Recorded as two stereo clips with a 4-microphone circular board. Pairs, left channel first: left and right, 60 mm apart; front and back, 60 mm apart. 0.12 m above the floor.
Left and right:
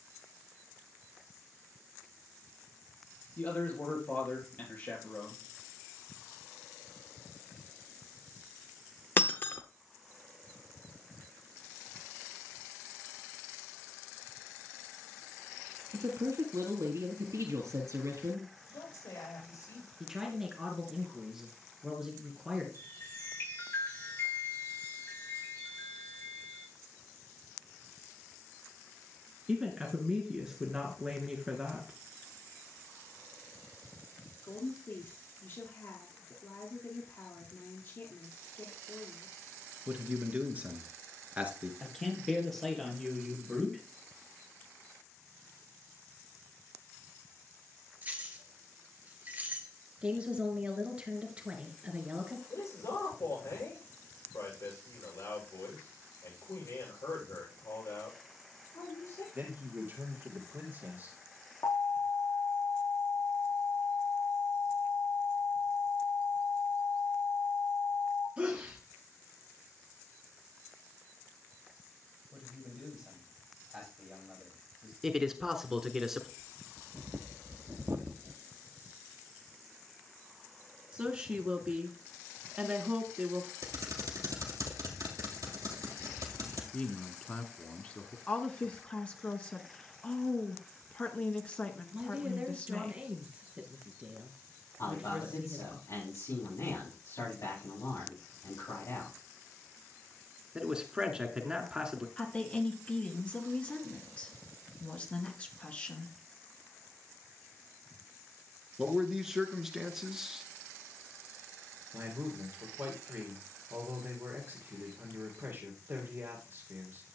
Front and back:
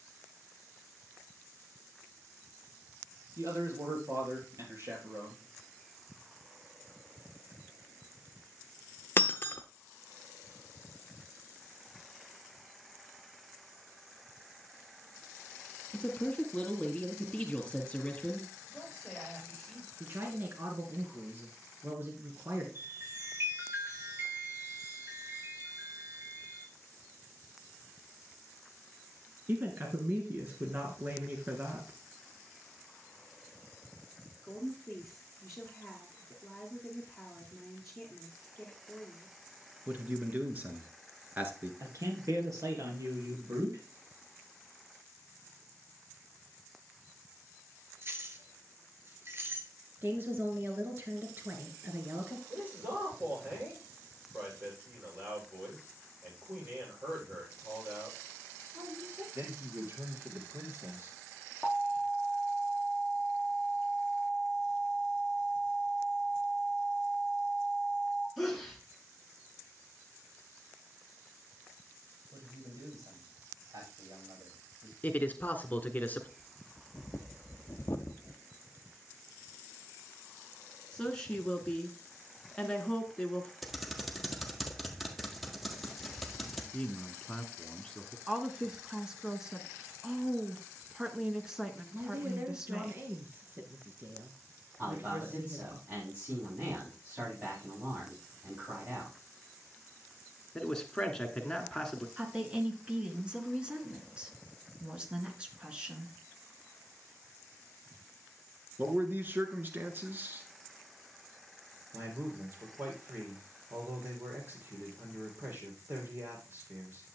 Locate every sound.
3.4 s a man speaking: 150° left, 4 m
9.2 s breaking glass: 45° left, 1.0 m
15.9 s a man speaking: 70° right, 2.5 m
18.7 s a woman speaking: 95° left, 5.5 m
20.0 s a man speaking: 160° right, 2.0 m
22.8 s a chime: 130° left, 4 m
29.5 s a woman speaking: 160° right, 1.5 m
34.4 s a woman speaking: 90° left, 2.0 m
39.9 s a man speaking: 135° right, 1.7 m
41.8 s a man speaking: 175° left, 3.5 m
48.0 s keys jangling: 140° right, 1.2 m
50.0 s a woman speaking: 145° right, 2 m
52.5 s a man speaking: 120° left, 8.5 m
59.4 s a man speaking: 140° right, 3.5 m
61.6 s an alarm: 110° left, 4 m
68.4 s a sneeze: 80° right, 1.5 m
72.3 s a man speaking: 175° right, 6.5 m
75.0 s a man speaking: 10° right, 1.1 m
76.4 s breathing: 40° right, 0.6 m
80.9 s a woman speaking: 55° right, 1.1 m
83.6 s typing on a keyboard: 90° right, 1.6 m
86.7 s a man speaking: 55° left, 1.2 m
88.3 s a woman speaking: 115° left, 1.1 m
91.9 s a woman speaking: 145° right, 1.7 m
94.8 s a man speaking: 115° left, 8.5 m
100.5 s a man speaking: 55° right, 1.4 m
102.2 s a woman speaking: 130° left, 1.8 m
108.8 s a man speaking: 165° right, 1.3 m
111.9 s a man speaking: 135° right, 3.5 m